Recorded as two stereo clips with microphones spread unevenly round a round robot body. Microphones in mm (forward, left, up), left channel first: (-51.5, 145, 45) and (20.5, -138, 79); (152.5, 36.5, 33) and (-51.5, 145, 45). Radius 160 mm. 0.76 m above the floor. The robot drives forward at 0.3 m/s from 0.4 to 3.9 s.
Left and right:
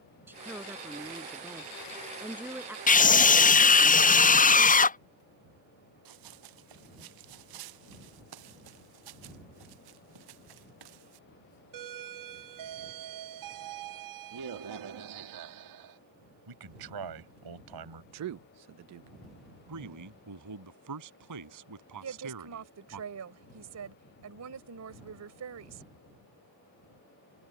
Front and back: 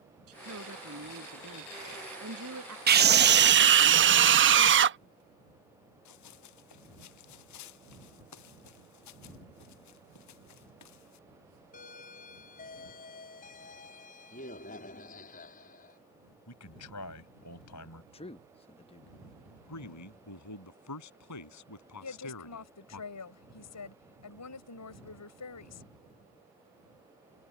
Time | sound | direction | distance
0.3 | a woman speaking | 160° right | ?
2.9 | a scream | 135° left | ?
6.0 | running footsteps | 50° right | ?
11.7 | a doorbell | 85° right | ?
16.5 | a man speaking | 60° right | ?
18.1 | a man speaking | 80° right | ?
19.7 | a man speaking | 40° right | ?
22.0 | a woman speaking | 35° right | ?